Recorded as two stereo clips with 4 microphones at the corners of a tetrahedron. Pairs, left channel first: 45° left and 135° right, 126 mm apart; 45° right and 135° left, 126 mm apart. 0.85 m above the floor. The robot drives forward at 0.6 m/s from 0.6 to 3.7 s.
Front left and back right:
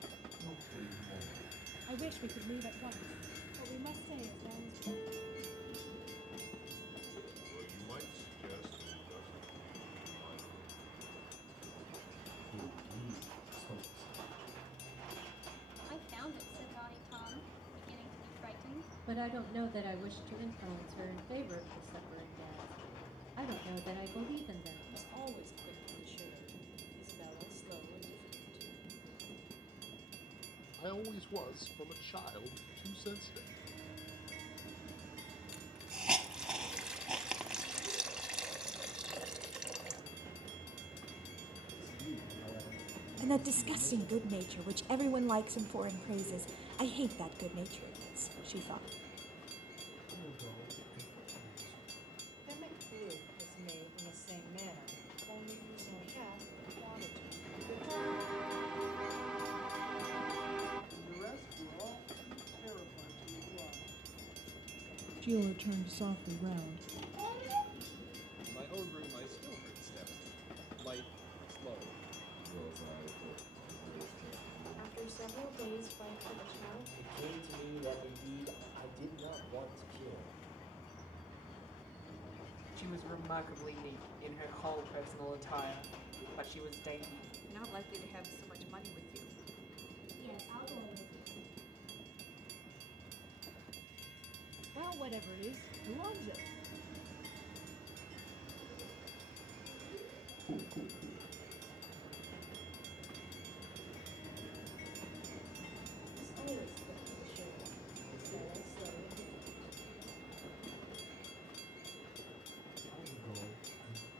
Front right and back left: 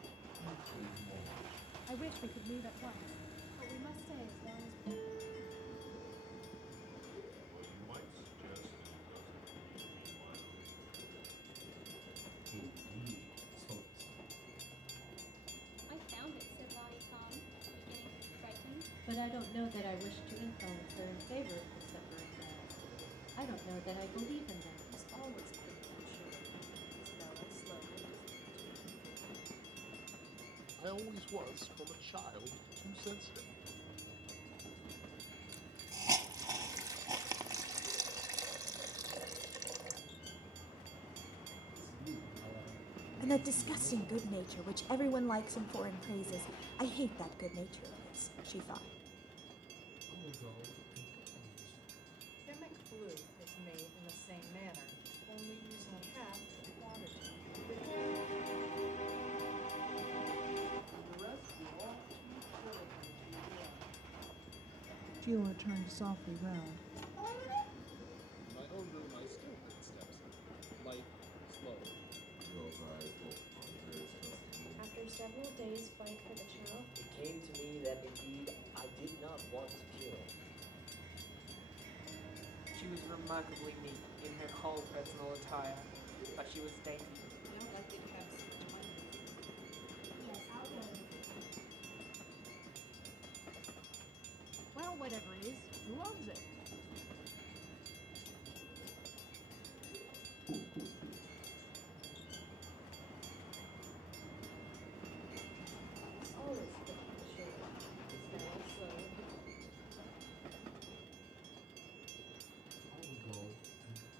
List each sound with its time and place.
0.4 s a man speaking: 170° right, 3.5 m
1.9 s a woman speaking: 100° right, 0.5 m; by 4.8 s 160° right, 1.3 m
4.9 s a guitar: 110° left, 5 m
7.5 s a man speaking: 135° left, 3.5 m
12.5 s a man speaking: 130° left, 7 m
15.9 s a woman speaking: 140° left, 1.9 m
19.1 s a woman speaking: 90° right, 1.1 m
24.9 s a woman speaking: 115° right, 1.6 m
30.8 s a man speaking: 95° left, 0.6 m
35.5 s a hiss: 150° left, 0.7 m
41.8 s a man speaking: 95° left, 1.3 m
43.2 s a woman speaking: 95° right, 0.6 m
50.1 s a man speaking: 100° left, 2.5 m
52.5 s a woman speaking: 145° right, 2.5 m
57.5 s a bell: 55° right, 0.6 m
60.9 s a woman speaking: 105° left, 2 m
65.2 s a woman speaking: 165° right, 0.6 m
66.9 s a squeak: 110° right, 1.2 m
68.4 s a man speaking: 55° right, 1.1 m
72.4 s a man speaking: 150° right, 5 m
74.8 s a woman speaking: 115° left, 2.5 m
77.0 s a man speaking: 140° right, 2.5 m
82.8 s a woman speaking: 105° left, 1.7 m
87.5 s a woman speaking: 50° right, 1.4 m
90.2 s a woman speaking: straight behind, 6.5 m
94.8 s a woman speaking: 130° right, 0.5 m
100.5 s knocking: 155° right, 5 m
106.1 s a woman speaking: 145° right, 2.5 m
112.9 s a man speaking: 110° left, 2.5 m